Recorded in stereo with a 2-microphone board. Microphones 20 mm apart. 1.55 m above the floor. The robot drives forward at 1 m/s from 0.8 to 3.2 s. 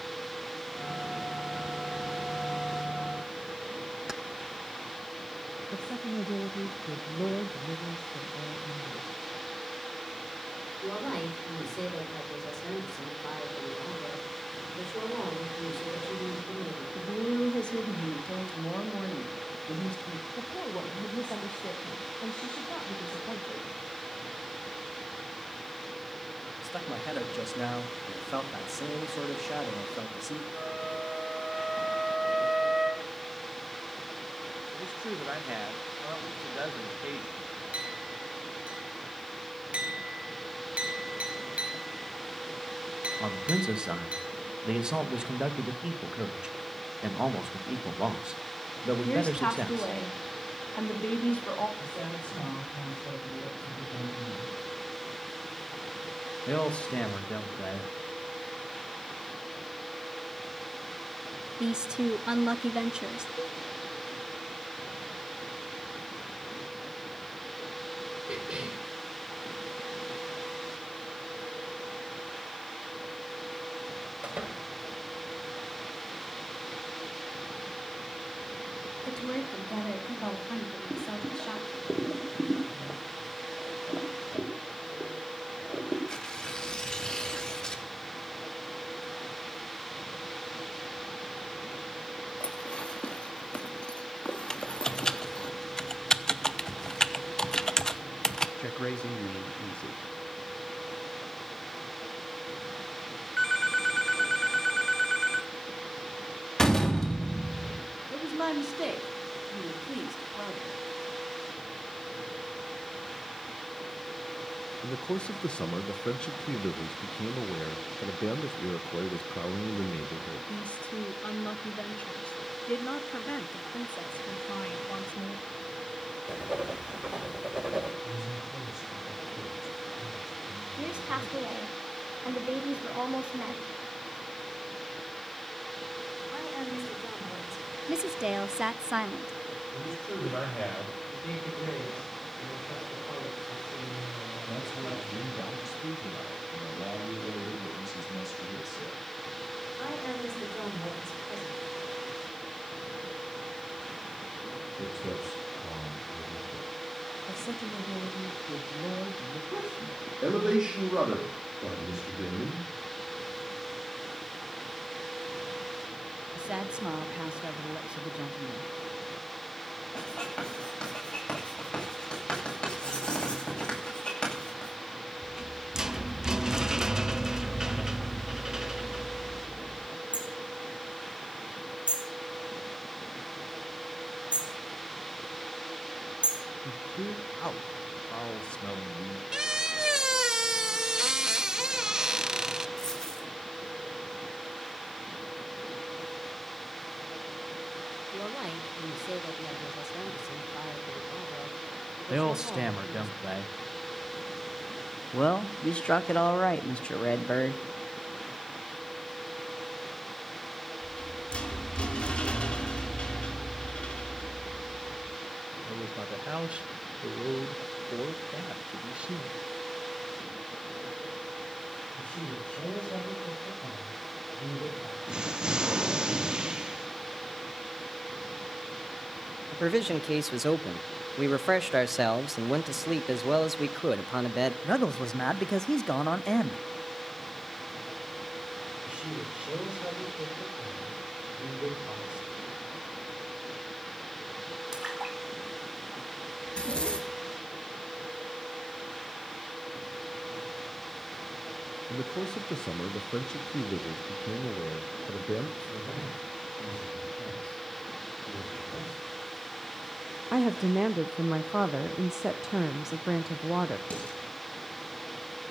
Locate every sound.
4.1 s keys jangling: 25° right (ahead or behind), 0.8 m
5.7 s a woman speaking: 50° left (ahead or behind), 1.4 m
10.8 s a woman speaking: 15° left (ahead or behind), 7 m
16.9 s a woman speaking: 50° left (ahead or behind), 3 m
20.4 s a woman speaking: 65° left (ahead or behind), 2.5 m
26.6 s a man speaking: centre (ahead or behind), 2.5 m
30.6 s a flute: 10° right (ahead or behind), 8.5 m
34.7 s a man speaking: 50° right (ahead or behind), 1.9 m
37.7 s a clink: 75° right (ahead or behind), 5 m
43.2 s a man speaking: 40° right (ahead or behind), 1.9 m
49.0 s a woman speaking: 65° left (ahead or behind), 3 m
51.8 s a woman speaking: 65° left (ahead or behind), 9 m
56.5 s a man speaking: 60° left (ahead or behind), 1.6 m
61.6 s a woman speaking: 40° right (ahead or behind), 0.9 m
63.4 s a cowbell: 20° left (ahead or behind), 0.8 m
68.3 s a cough: 55° right (ahead or behind), 5 m
74.2 s a door slam: 80° right, 5 m
79.0 s a woman speaking: 35° left (ahead or behind), 3 m
80.9 s boiling: 25° right (ahead or behind), 1.4 m
86.1 s tearing paper: 35° left (ahead or behind), 2.5 m
92.4 s dishes clattering: 60° left (ahead or behind), 1.5 m
94.5 s typing on a keyboard: 25° left (ahead or behind), 0.8 m
98.6 s a man speaking: 55° left (ahead or behind), 1.2 m
103.4 s a phone ringing: 10° left (ahead or behind), 1.0 m
106.6 s a door slam: 25° left (ahead or behind), 2.5 m
108.1 s a woman speaking: 20° right (ahead or behind), 3.5 m
114.8 s a man speaking: 45° left (ahead or behind), 1.0 m
120.5 s a woman speaking: 85° left, 1.0 m
126.3 s writing: 40° right (ahead or behind), 2.5 m
128.0 s a man speaking: 20° right (ahead or behind), 7 m
130.8 s a woman speaking: 60° right (ahead or behind), 3.5 m
136.3 s a woman speaking: centre (ahead or behind), 4.5 m
137.9 s a woman speaking: 30° right (ahead or behind), 0.6 m
139.7 s a man speaking: 20° left (ahead or behind), 8 m
141.1 s a man speaking: 80° left, 6 m
144.4 s a man speaking: centre (ahead or behind), 9 m
149.8 s a woman speaking: 25° left (ahead or behind), 6 m
154.8 s footsteps: 5° right (ahead or behind), 6 m; by 156.7 s 20° right (ahead or behind), 6 m
157.3 s a woman speaking: 20° left (ahead or behind), 3 m
159.5 s a man speaking: 25° right (ahead or behind), 4 m
166.3 s a woman speaking: 55° right (ahead or behind), 1.2 m
169.9 s writing: 45° left (ahead or behind), 10 m
175.2 s a rattle: 25° right (ahead or behind), 0.6 m
180.1 s hammering: 70° right (ahead or behind), 3.5 m
186.6 s a man speaking: 55° left (ahead or behind), 1.0 m
189.3 s a squeak: 35° right (ahead or behind), 0.5 m
192.8 s a dropped coin: 20° left (ahead or behind), 3.5 m
198.1 s a woman speaking: 20° right (ahead or behind), 1.6 m
202.1 s a man speaking: 30° right (ahead or behind), 1.1 m
205.1 s a man speaking: 55° left (ahead or behind), 0.8 m
210.8 s a rattle: 60° left (ahead or behind), 1.9 m
215.7 s a man speaking: 60° right (ahead or behind), 1.1 m
222.0 s a man speaking: 55° left (ahead or behind), 9 m
225.1 s an explosion: 40° right (ahead or behind), 1.8 m
229.5 s a man speaking: 5° right (ahead or behind), 0.7 m
234.6 s a man speaking: 30° left (ahead or behind), 0.7 m
238.8 s a man speaking: 50° right (ahead or behind), 6.5 m
244.7 s a splash: 35° right (ahead or behind), 4.5 m
246.4 s a zipper: 60° left (ahead or behind), 1.9 m
251.9 s a man speaking: 30° left (ahead or behind), 0.9 m
255.6 s a man speaking: 80° left, 9.5 m
260.3 s a woman speaking: 20° right (ahead or behind), 0.7 m
263.9 s dishes clattering: 80° left, 8 m